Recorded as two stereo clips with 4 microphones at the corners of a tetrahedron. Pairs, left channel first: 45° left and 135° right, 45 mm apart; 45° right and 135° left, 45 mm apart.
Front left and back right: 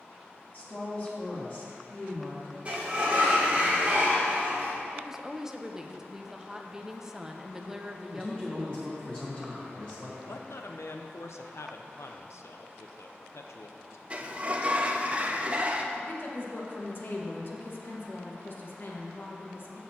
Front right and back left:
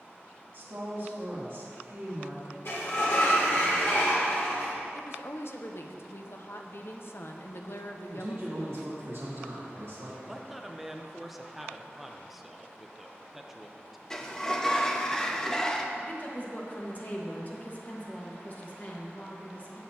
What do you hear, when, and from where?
0.5 s a woman speaking: 95° left, 2.5 m
2.6 s a sliding door: 75° right, 2.5 m
5.0 s a woman speaking: 60° right, 0.7 m
8.1 s a man speaking: 115° left, 1.5 m
10.3 s a man speaking: 50° left, 0.6 m
14.1 s a sliding door: 110° right, 0.6 m
15.9 s a woman speaking: 5° left, 1.5 m